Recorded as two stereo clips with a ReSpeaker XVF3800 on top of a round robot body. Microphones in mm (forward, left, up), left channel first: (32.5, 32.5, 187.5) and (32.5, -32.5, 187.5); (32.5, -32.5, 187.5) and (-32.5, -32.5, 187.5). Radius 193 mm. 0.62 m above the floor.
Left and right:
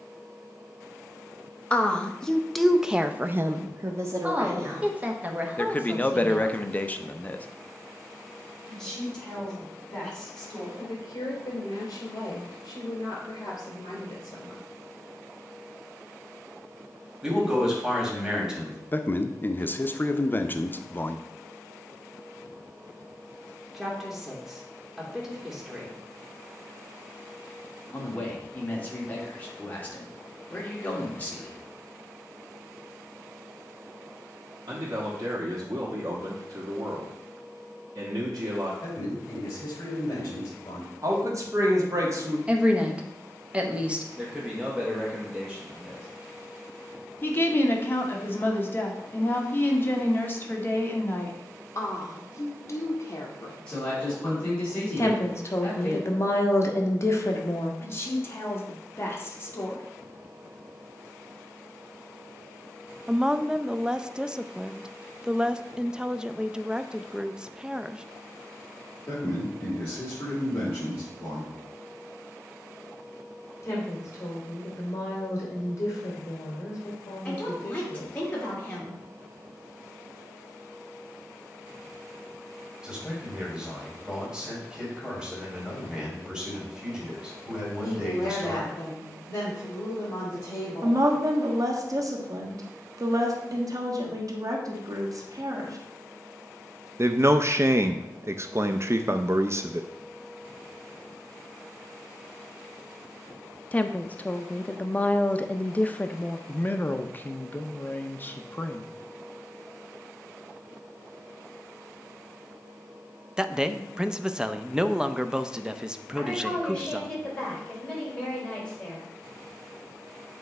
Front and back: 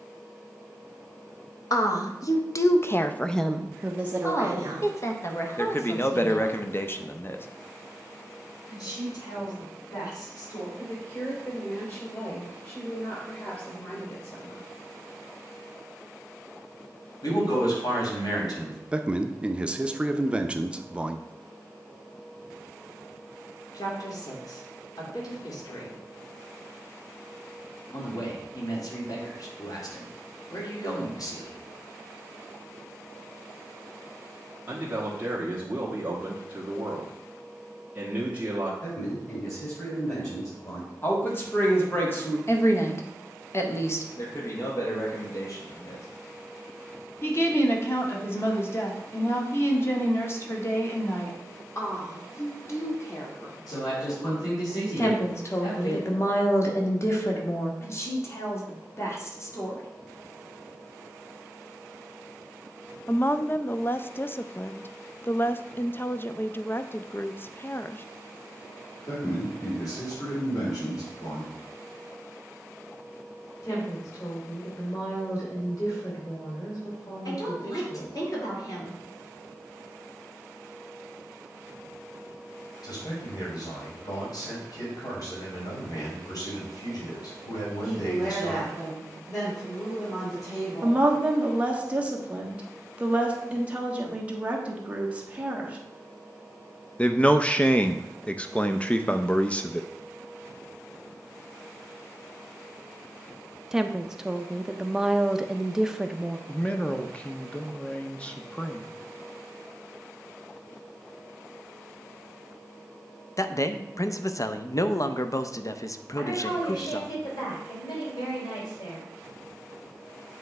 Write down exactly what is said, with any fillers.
Ah, you do care for him, her visitor Oh, ran on. it's at the There could be no rehearsals, you better know. recommendation than this. She tells the best story. If it cured the man she loved, she would not perhaps have minded it so much. We will go as far as Meriton. Beckman, in his History of Inventions, Volume. Chapter six. A Bit of History. On the way, he met three beggars who asked him, "Where are you going, Monsieur?" Undeveloped areas will be opened to the world. In new geological... Beckman, in his History of Inventions, Volume. Output Springs breaks through every night, at least. There could be no better recommendation than this. He gave me an account of his mother's death, and how he and Jenny nursed her day and night. Ah, you do care for her. So I've just one thing to say to you. Temperance told me that the mild and indifferent more. And she tells the best story. Among them, the less disciplined, the less intelligently directed groups perished. Beckman, in his History of Inventions, Volume. Temperance told me that the mild and indifferent mourners would fall I don't like to think about him. Suspecting their design, God sent Kid Carson and another man in pursuit of the fugitives, who had one day destroyed them, then threw them on the table. Among them, the less disciplined, the less intelligently directed groups perished. They've no shame, exclaimed Trifon Borisovich. Temperance told me that the mild and indifferent more. The mineral kingdom reigns supreme. That day, Prince Vasily no longer boasted of his protege Kuptsov.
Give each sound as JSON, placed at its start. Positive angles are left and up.
{"t": 1.7, "sound": "a woman speaking", "azimuth_deg": 20, "distance_m": 1.2}
{"t": 4.2, "sound": "a woman speaking", "azimuth_deg": -30, "distance_m": 1.3}
{"t": 5.6, "sound": "a man speaking", "azimuth_deg": 35, "distance_m": 0.8}
{"t": 8.7, "sound": "a woman speaking", "azimuth_deg": 10, "distance_m": 3.5}
{"t": 10.8, "sound": "a woman speaking", "azimuth_deg": 65, "distance_m": 3.0}
{"t": 17.2, "sound": "a man speaking", "azimuth_deg": -10, "distance_m": 2.5}
{"t": 18.9, "sound": "a man speaking", "azimuth_deg": 120, "distance_m": 0.7}
{"t": 23.7, "sound": "a woman speaking", "azimuth_deg": -5, "distance_m": 2.5}
{"t": 27.9, "sound": "a man speaking", "azimuth_deg": 25, "distance_m": 2.0}
{"t": 34.7, "sound": "a man speaking", "azimuth_deg": -110, "distance_m": 1.4}
{"t": 38.8, "sound": "a man speaking", "azimuth_deg": 45, "distance_m": 4.0}
{"t": 41.0, "sound": "a man speaking", "azimuth_deg": -55, "distance_m": 1.7}
{"t": 42.5, "sound": "a woman speaking", "azimuth_deg": -25, "distance_m": 1.4}
{"t": 44.2, "sound": "a man speaking", "azimuth_deg": -10, "distance_m": 1.7}
{"t": 47.2, "sound": "a woman speaking", "azimuth_deg": 40, "distance_m": 1.6}
{"t": 51.8, "sound": "a woman speaking", "azimuth_deg": 45, "distance_m": 1.8}
{"t": 53.7, "sound": "a man speaking", "azimuth_deg": 20, "distance_m": 4.0}
{"t": 55.0, "sound": "a woman speaking", "azimuth_deg": 45, "distance_m": 1.4}
{"t": 57.8, "sound": "a woman speaking", "azimuth_deg": 40, "distance_m": 1.8}
{"t": 63.1, "sound": "a woman speaking", "azimuth_deg": -20, "distance_m": 0.6}
{"t": 69.1, "sound": "a man speaking", "azimuth_deg": 30, "distance_m": 3.0}
{"t": 73.6, "sound": "a woman speaking", "azimuth_deg": 45, "distance_m": 2.5}
{"t": 77.2, "sound": "a woman speaking", "azimuth_deg": 25, "distance_m": 3.0}
{"t": 82.8, "sound": "a man speaking", "azimuth_deg": -10, "distance_m": 2.5}
{"t": 87.8, "sound": "a woman speaking", "azimuth_deg": 40, "distance_m": 4.0}
{"t": 90.8, "sound": "a woman speaking", "azimuth_deg": -110, "distance_m": 1.6}
{"t": 97.0, "sound": "a man speaking", "azimuth_deg": -65, "distance_m": 0.6}
{"t": 103.7, "sound": "a woman speaking", "azimuth_deg": 115, "distance_m": 0.6}
{"t": 106.5, "sound": "a man speaking", "azimuth_deg": 55, "distance_m": 0.7}
{"t": 113.4, "sound": "a man speaking", "azimuth_deg": -15, "distance_m": 0.7}
{"t": 116.2, "sound": "a woman speaking", "azimuth_deg": 15, "distance_m": 3.0}